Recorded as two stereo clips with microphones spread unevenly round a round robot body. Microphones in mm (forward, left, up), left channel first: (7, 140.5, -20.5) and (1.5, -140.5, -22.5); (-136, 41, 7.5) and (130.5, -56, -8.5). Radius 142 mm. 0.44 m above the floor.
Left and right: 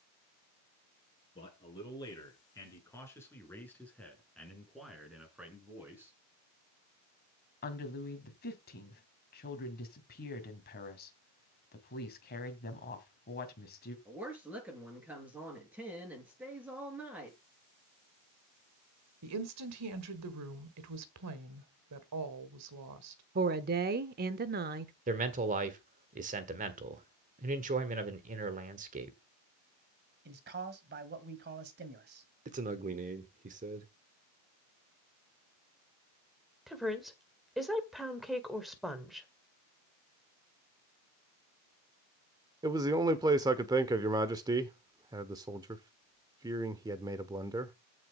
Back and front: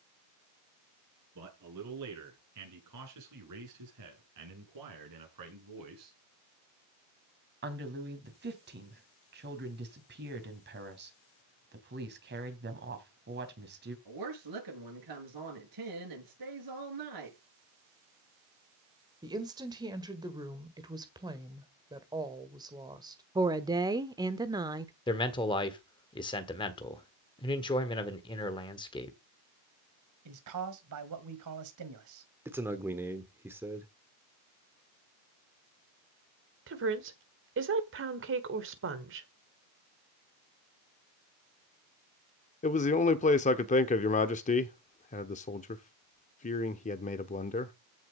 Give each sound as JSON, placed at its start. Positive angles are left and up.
{"t": 1.4, "sound": "a man speaking", "azimuth_deg": 15, "distance_m": 6.0}
{"t": 7.6, "sound": "a woman speaking", "azimuth_deg": 35, "distance_m": 3.0}
{"t": 14.1, "sound": "a woman speaking", "azimuth_deg": -5, "distance_m": 7.0}
{"t": 19.2, "sound": "a woman speaking", "azimuth_deg": -90, "distance_m": 1.6}
{"t": 23.4, "sound": "a woman speaking", "azimuth_deg": -80, "distance_m": 0.8}
{"t": 25.1, "sound": "a man speaking", "azimuth_deg": -130, "distance_m": 1.4}
{"t": 30.2, "sound": "a man speaking", "azimuth_deg": -40, "distance_m": 2.0}
{"t": 32.5, "sound": "a man speaking", "azimuth_deg": -85, "distance_m": 1.3}
{"t": 36.7, "sound": "a woman speaking", "azimuth_deg": 0, "distance_m": 1.7}
{"t": 42.6, "sound": "a man speaking", "azimuth_deg": -155, "distance_m": 0.9}